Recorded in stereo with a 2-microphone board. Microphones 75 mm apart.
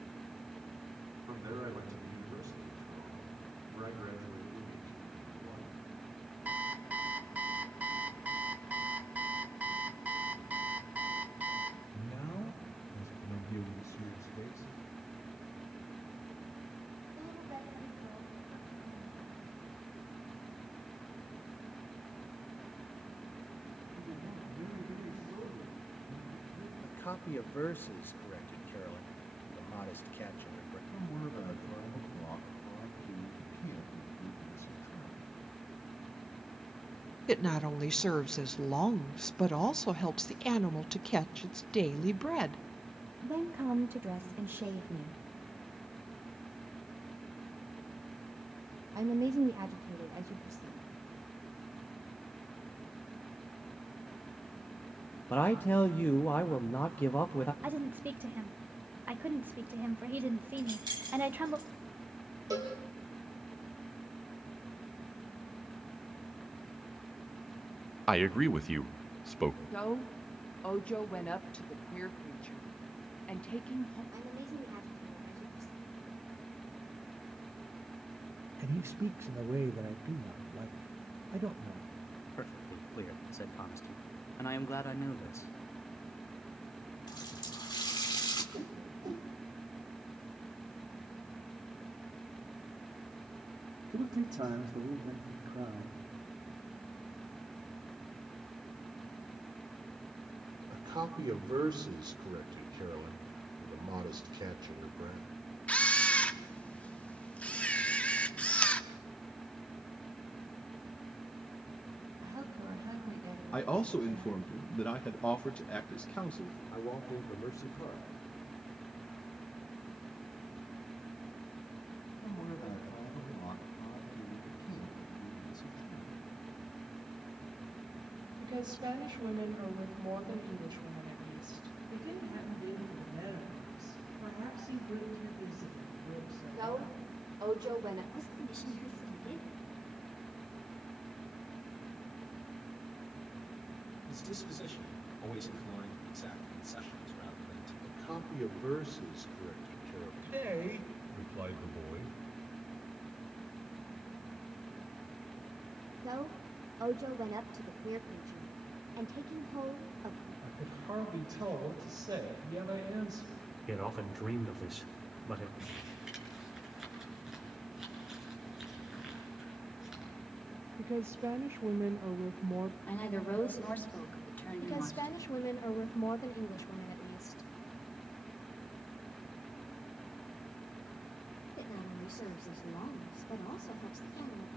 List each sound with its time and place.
1.3 s a man speaking: 65° right (ahead or behind), 7 m
6.5 s an alarm clock: 25° right (ahead or behind), 0.7 m
11.9 s a man speaking: 45° left (ahead or behind), 3.5 m
17.2 s a woman speaking: 50° right (ahead or behind), 6 m
23.9 s a man speaking: 90° right, 6.5 m
26.8 s a man speaking: 30° left (ahead or behind), 0.9 m
30.9 s a man speaking: 35° left (ahead or behind), 5 m
37.3 s a woman speaking: 5° left (ahead or behind), 0.6 m
43.2 s a woman speaking: 30° right (ahead or behind), 1.2 m
49.0 s a woman speaking: 50° right (ahead or behind), 0.8 m
55.3 s a man speaking: 30° left (ahead or behind), 0.7 m
57.6 s a woman speaking: 25° right (ahead or behind), 0.9 m
60.6 s keys jangling: 75° right (ahead or behind), 4.5 m
62.5 s a cowbell: 55° right (ahead or behind), 4 m
68.1 s a man speaking: 5° left (ahead or behind), 0.6 m
69.7 s a woman speaking: 15° left (ahead or behind), 1.1 m
74.1 s a woman speaking: 50° right (ahead or behind), 2.5 m
78.6 s a man speaking: 35° right (ahead or behind), 0.7 m
82.4 s a man speaking: 40° left (ahead or behind), 0.8 m
87.1 s a running tap: 70° left (ahead or behind), 1.6 m
88.5 s a whoosh: 70° right (ahead or behind), 2 m
93.9 s a man speaking: 70° right (ahead or behind), 1.9 m
100.7 s a man speaking: 85° right, 2.5 m
105.7 s a camera shutter: 20° left (ahead or behind), 0.8 m
112.2 s a woman speaking: 60° right (ahead or behind), 5.5 m
113.5 s a man speaking: 15° left (ahead or behind), 1.0 m
116.7 s a man speaking: 50° left (ahead or behind), 2.5 m
122.2 s a man speaking: 70° left (ahead or behind), 4.5 m
128.4 s a woman speaking: 85° right, 4 m
131.9 s a woman speaking: 60° right (ahead or behind), 9.5 m
136.6 s a woman speaking: 75° right (ahead or behind), 3 m
138.1 s a woman speaking: 5° left (ahead or behind), 9 m
144.1 s a man speaking: centre (ahead or behind), 4 m
147.8 s a man speaking: centre (ahead or behind), 2.5 m
150.2 s a man speaking: 30° right (ahead or behind), 3 m
156.0 s a woman speaking: 55° right (ahead or behind), 1.0 m
160.4 s a man speaking: 60° right (ahead or behind), 3.5 m
163.7 s a man speaking: 5° right (ahead or behind), 2.5 m
165.6 s crumpling: 10° right (ahead or behind), 6 m
170.8 s a woman speaking: 30° right (ahead or behind), 0.6 m
172.9 s a woman speaking: 20° left (ahead or behind), 3 m
174.6 s a woman speaking: 50° left (ahead or behind), 1.2 m
181.6 s a woman speaking: 80° left, 1.8 m